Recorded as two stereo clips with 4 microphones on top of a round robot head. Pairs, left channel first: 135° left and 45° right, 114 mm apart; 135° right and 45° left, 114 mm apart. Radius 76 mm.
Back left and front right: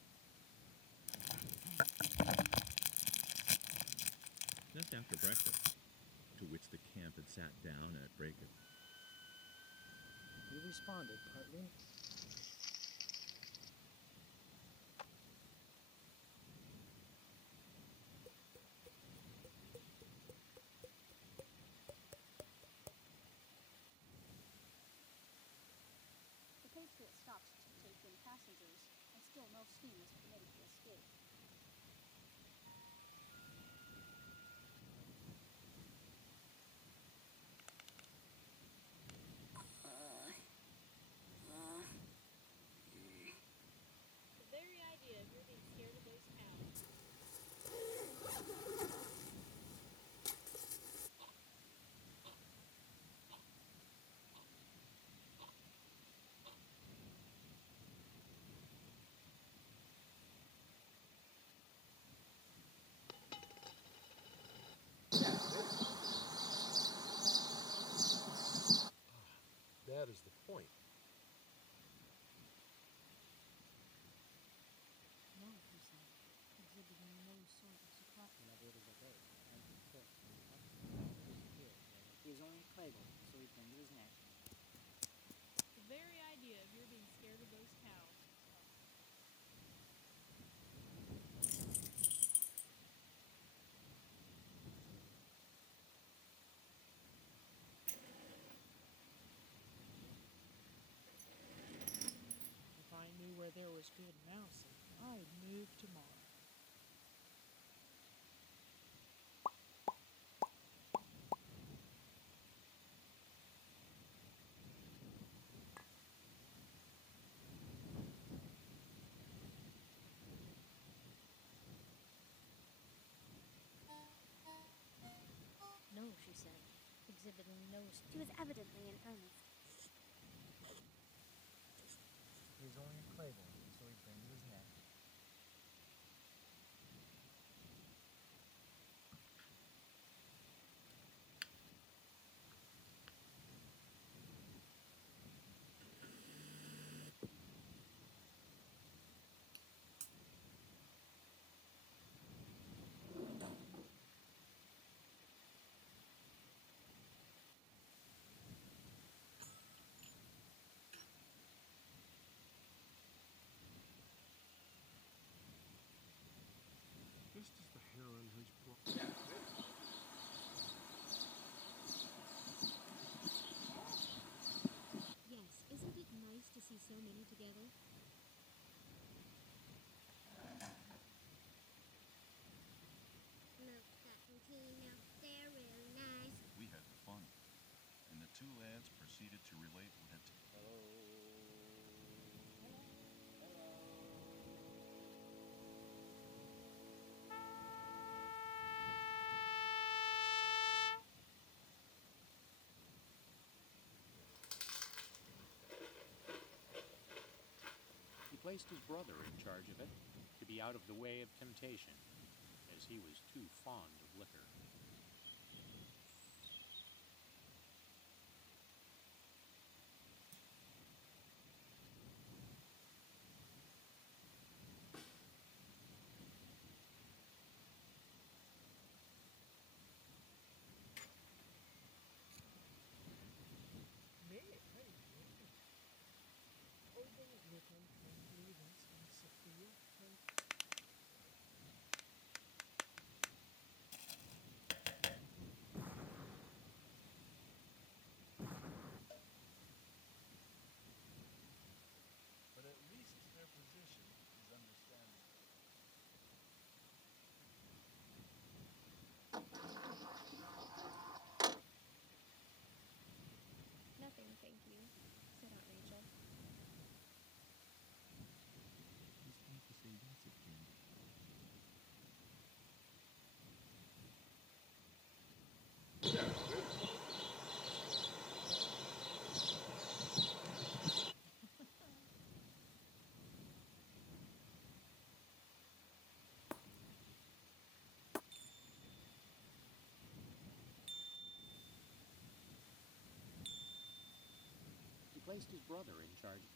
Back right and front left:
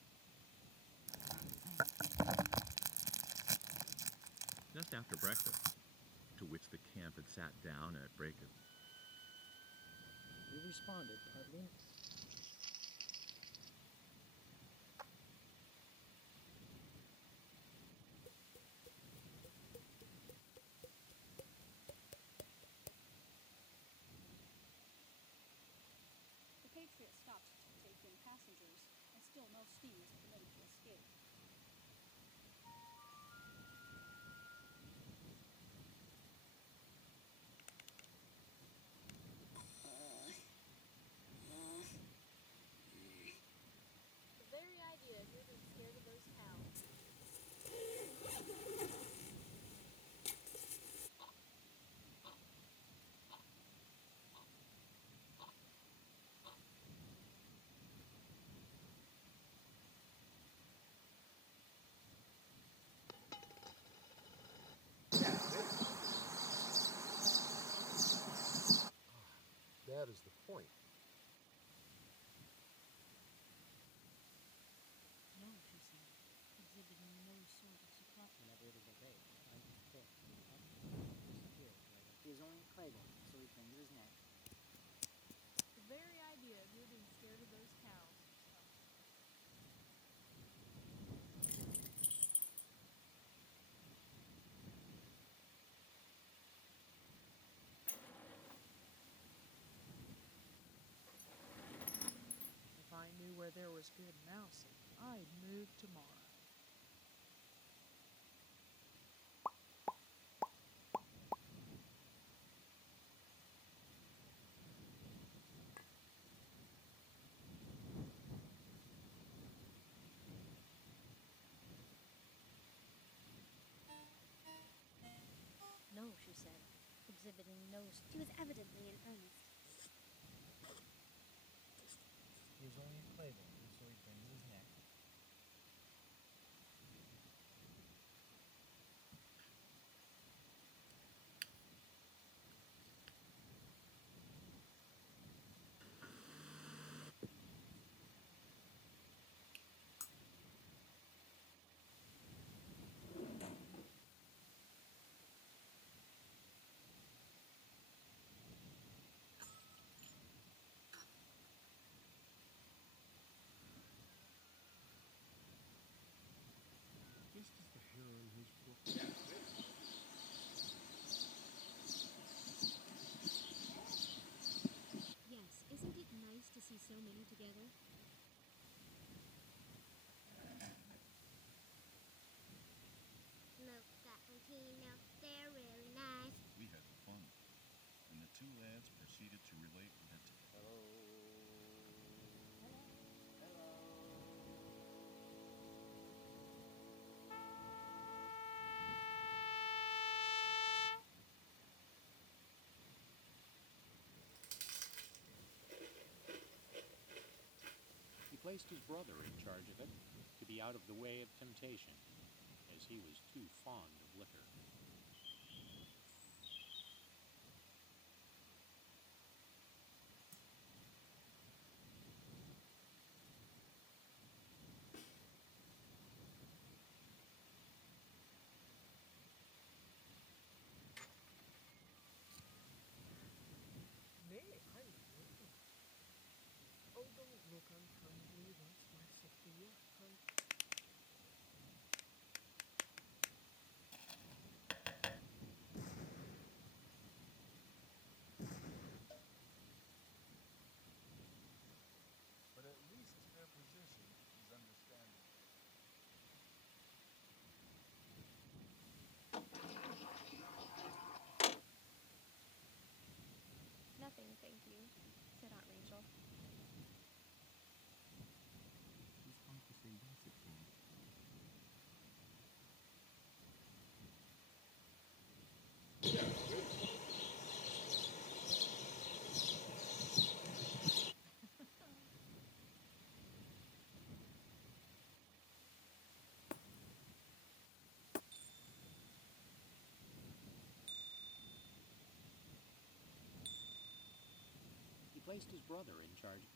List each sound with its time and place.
1.1 s chewing: 110° left
4.7 s a man speaking: 35° right
8.6 s a violin: 35° left
10.5 s a man speaking: 170° right
11.8 s crumpling: 85° left
15.0 s a clap: 105° left
18.3 s tapping: 115° right
26.6 s a woman speaking: 15° left
32.6 s a flute: 65° right
37.6 s tapping: 130° right
39.5 s breathing: 120° right
44.4 s a woman speaking: 75° right
46.8 s a zipper: 165° right
51.2 s ticking: 85° right
63.1 s a dropped coin: 170° left
65.1 s a bird: 10° right
69.1 s a man speaking: 105° left
75.3 s a woman speaking: 100° right
78.4 s a man speaking: 90° right
82.2 s a man speaking: 170° left
84.5 s scissors: 160° right
85.8 s a woman speaking: 160° left
91.4 s keys jangling: 145° left
97.9 s a sliding door: 60° right
102.8 s a woman speaking: 15° right
109.5 s a pop: 150° left
115.8 s a clink: 135° right
123.9 s a ringtone: 15° left
125.9 s a woman speaking: 140° left
128.1 s a woman speaking: 150° right
129.6 s a zipper: 85° right
132.6 s a man speaking: 15° left
139.1 s a crack: 35° left
145.8 s a hair dryer: 40° right
147.2 s a finger snap: 10° left
150.0 s breaking glass: 70° right
152.8 s a drawer: 95° right
159.3 s a bell: 5° right
160.9 s a squeak: 15° right
167.3 s a man speaking: 45° left
168.9 s a bird: 150° right
175.2 s a woman speaking: straight ahead
180.1 s a drawer: 45° left
183.6 s singing: 35° right
186.6 s a man speaking: 50° left
190.4 s singing: 90° right
197.3 s a trumpet: straight behind
204.1 s chewing: 55° left
208.3 s a man speaking: 90° left
215.1 s a bird: 105° right
220.3 s a clunk: 20° right
224.9 s a snare drum: 140° right
231.0 s a squeak: 140° left
232.3 s tearing paper: 5° right
234.2 s a woman speaking: 60° right
240.3 s tapping: 130° right
243.9 s tapping: 145° left
245.7 s an explosion: 120° right
249.1 s a cowbell: 175° left
252.6 s a man speaking: 160° left
259.3 s a sliding door: 100° right
264.0 s a woman speaking: 35° right
269.2 s a man speaking: 60° right
276.0 s a bird: 130° right
281.2 s a giggle: 130° left
286.5 s breaking glass: 135° right
288.3 s a chime: 10° right
295.1 s a man speaking: 95° right